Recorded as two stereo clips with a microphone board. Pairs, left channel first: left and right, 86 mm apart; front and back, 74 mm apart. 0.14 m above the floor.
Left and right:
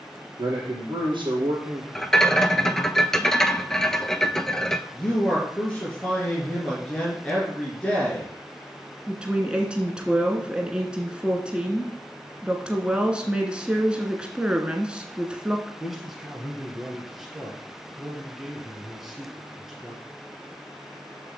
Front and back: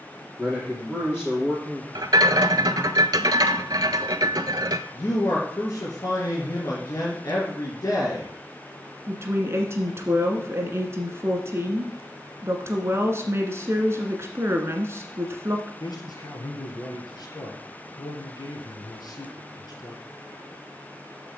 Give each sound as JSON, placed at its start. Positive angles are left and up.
{"t": 0.4, "sound": "a man speaking", "azimuth_deg": -75, "distance_m": 3.5}
{"t": 1.9, "sound": "a rattle", "azimuth_deg": 175, "distance_m": 0.5}
{"t": 4.9, "sound": "a man speaking", "azimuth_deg": 15, "distance_m": 2.5}
{"t": 9.1, "sound": "a woman speaking", "azimuth_deg": -160, "distance_m": 1.5}
{"t": 15.8, "sound": "a man speaking", "azimuth_deg": -5, "distance_m": 2.5}